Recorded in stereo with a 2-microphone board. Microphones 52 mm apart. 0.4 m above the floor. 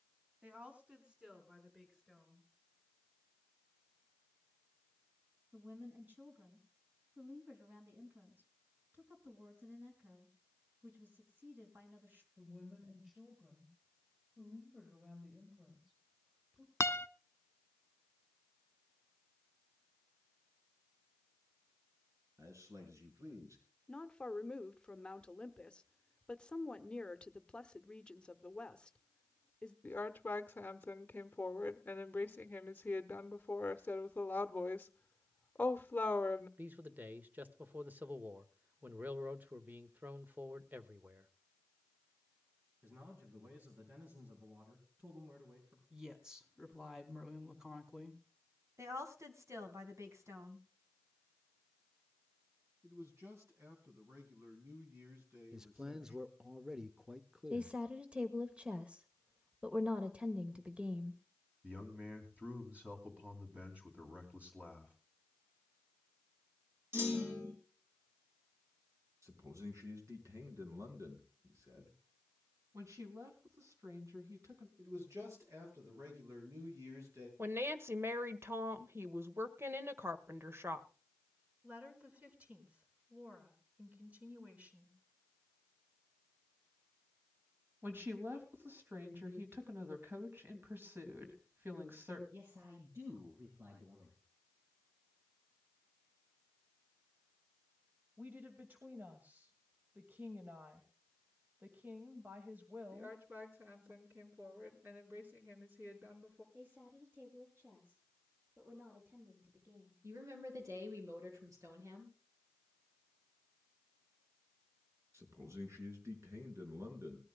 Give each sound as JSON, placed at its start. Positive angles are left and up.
{"t": 0.4, "sound": "a woman speaking", "side_deg": -25, "distance_m": 2.5}
{"t": 5.5, "sound": "a woman speaking", "side_deg": -40, "distance_m": 4.0}
{"t": 12.4, "sound": "a woman speaking", "side_deg": -15, "distance_m": 7.0}
{"t": 16.8, "sound": "a guitar", "side_deg": 50, "distance_m": 0.6}
{"t": 22.4, "sound": "a man speaking", "side_deg": -70, "distance_m": 5.0}
{"t": 23.9, "sound": "a woman speaking", "side_deg": 20, "distance_m": 1.0}
{"t": 29.8, "sound": "a woman speaking", "side_deg": 30, "distance_m": 0.9}
{"t": 36.6, "sound": "a man speaking", "side_deg": -35, "distance_m": 1.0}
{"t": 42.8, "sound": "a man speaking", "side_deg": -55, "distance_m": 5.0}
{"t": 45.9, "sound": "a woman speaking", "side_deg": -10, "distance_m": 3.0}
{"t": 48.8, "sound": "a woman speaking", "side_deg": -70, "distance_m": 2.5}
{"t": 52.8, "sound": "a man speaking", "side_deg": -55, "distance_m": 3.0}
{"t": 55.5, "sound": "a man speaking", "side_deg": -10, "distance_m": 0.8}
{"t": 57.5, "sound": "a woman speaking", "side_deg": -25, "distance_m": 1.3}
{"t": 61.6, "sound": "a man speaking", "side_deg": -25, "distance_m": 3.0}
{"t": 66.9, "sound": "a clunk", "side_deg": -50, "distance_m": 5.0}
{"t": 69.2, "sound": "a man speaking", "side_deg": -70, "distance_m": 5.0}
{"t": 72.7, "sound": "a woman speaking", "side_deg": -75, "distance_m": 4.0}
{"t": 74.8, "sound": "a man speaking", "side_deg": -65, "distance_m": 9.5}
{"t": 77.4, "sound": "a woman speaking", "side_deg": -50, "distance_m": 1.2}
{"t": 81.6, "sound": "a woman speaking", "side_deg": -30, "distance_m": 4.5}
{"t": 87.8, "sound": "a woman speaking", "side_deg": -45, "distance_m": 3.5}
{"t": 92.3, "sound": "a man speaking", "side_deg": -75, "distance_m": 5.5}
{"t": 98.2, "sound": "a woman speaking", "side_deg": -35, "distance_m": 2.0}
{"t": 102.9, "sound": "a woman speaking", "side_deg": -40, "distance_m": 5.0}
{"t": 106.5, "sound": "a woman speaking", "side_deg": -40, "distance_m": 9.0}
{"t": 110.0, "sound": "a woman speaking", "side_deg": -80, "distance_m": 8.0}
{"t": 115.1, "sound": "a man speaking", "side_deg": -60, "distance_m": 5.0}